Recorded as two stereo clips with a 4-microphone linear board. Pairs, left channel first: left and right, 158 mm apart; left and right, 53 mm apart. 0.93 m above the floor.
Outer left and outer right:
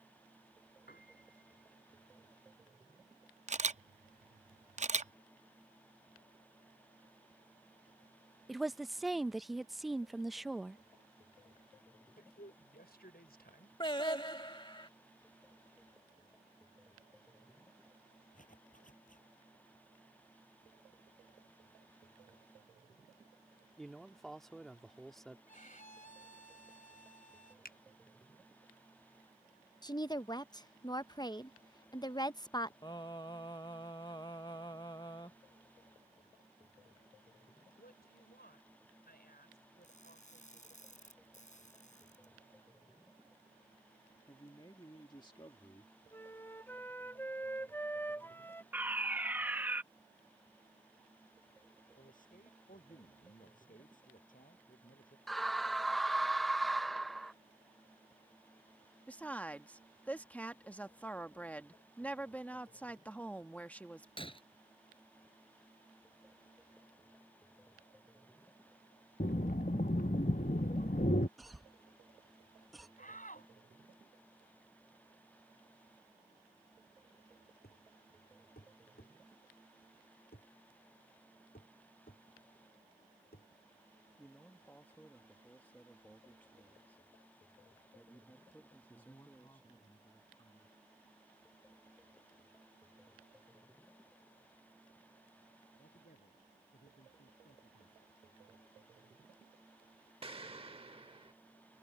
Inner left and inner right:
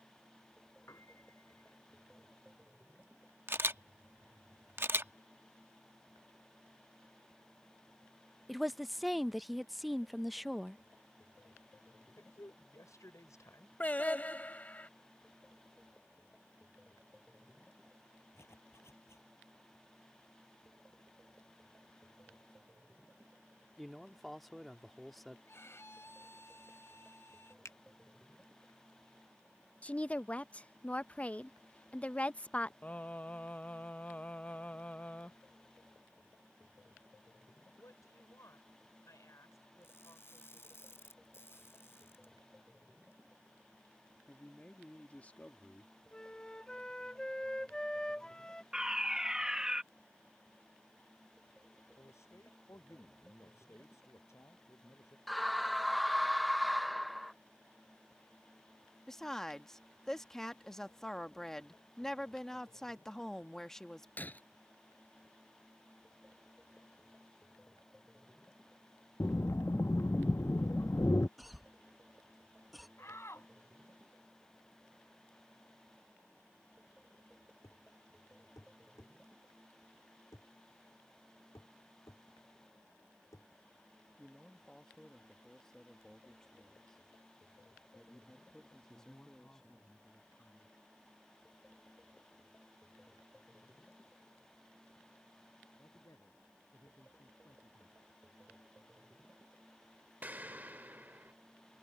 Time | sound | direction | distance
0.9 | a piano | 80° left | ?
3.5 | a camera shutter | 50° right (ahead or behind) | ?
8.5 | a woman speaking | centre (ahead or behind) | ?
12.2 | a man speaking | 80° left | ?
13.8 | singing | 30° left (ahead or behind) | ?
18.4 | a zipper | 55° left (ahead or behind) | ?
23.8 | a man speaking | 5° left (ahead or behind) | ?
25.5 | a violin | 55° left (ahead or behind) | ?
27.6 | a finger snap | 70° left (ahead or behind) | ?
29.8 | a woman speaking | 25° left (ahead or behind) | ?
32.8 | singing | 25° left (ahead or behind) | ?
37.8 | a woman speaking | 80° left | ?
39.8 | crushing | 50° left (ahead or behind) | ?
44.3 | a man speaking | 30° left (ahead or behind) | ?
46.1 | a flute | 15° left (ahead or behind) | ?
48.7 | a fire alarm | 10° right (ahead or behind) | ?
52.0 | a man speaking | 60° left (ahead or behind) | ?
55.3 | a scream | centre (ahead or behind) | ?
59.1 | a woman speaking | 10° left (ahead or behind) | ?
64.2 | breaking glass | 35° left (ahead or behind) | ?
69.2 | breathing | 60° left (ahead or behind) | ?
71.4 | a cough | centre (ahead or behind) | ?
73.0 | a shout | 55° left (ahead or behind) | ?
77.6 | a thud | 90° left | ?
84.2 | a man speaking | 10° left (ahead or behind) | ?
88.9 | a man speaking | 20° left (ahead or behind) | ?
95.8 | a man speaking | 85° left | ?
100.2 | an explosion | 35° right (ahead or behind) | ?